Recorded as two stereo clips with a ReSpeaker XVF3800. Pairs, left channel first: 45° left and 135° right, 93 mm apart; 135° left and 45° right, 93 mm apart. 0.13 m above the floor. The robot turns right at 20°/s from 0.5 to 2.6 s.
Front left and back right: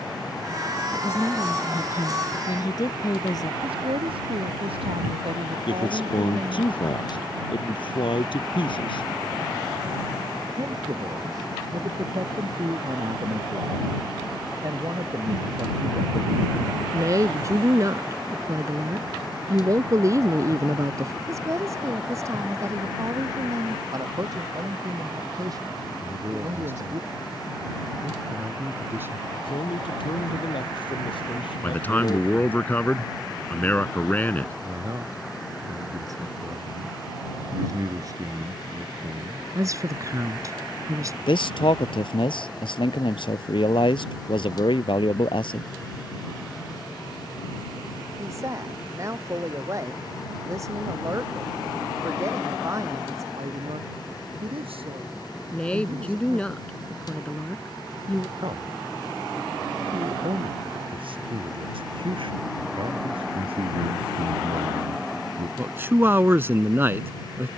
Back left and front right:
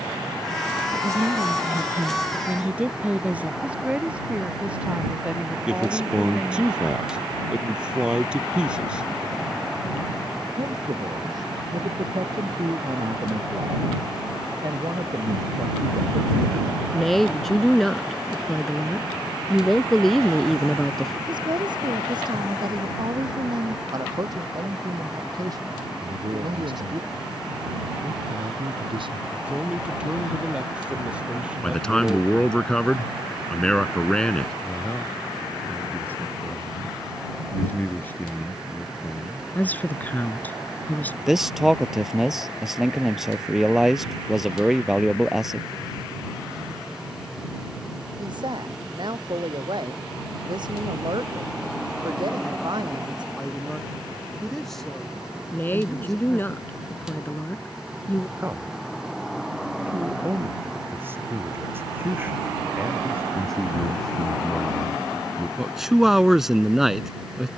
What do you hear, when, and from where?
0.9 s a woman speaking: 10° right; by 3.5 s 25° left
3.6 s a woman speaking: 120° right
5.7 s a man speaking: 35° left
10.6 s a man speaking: 90° right
16.9 s a woman speaking: 140° right
21.3 s a woman speaking: 80° right
23.9 s a man speaking: 90° right
26.0 s a man speaking: 70° right
29.3 s a man speaking: 30° left
31.6 s a man speaking: 70° left
34.6 s a man speaking: 165° right
39.5 s a woman speaking: 165° right
41.3 s a man speaking: 40° left
48.2 s a woman speaking: 80° right
53.4 s a man speaking: 140° right
55.5 s a woman speaking: 105° left
58.4 s a man speaking: 110° right
63.4 s a man speaking: 140° right
65.6 s a man speaking: 125° right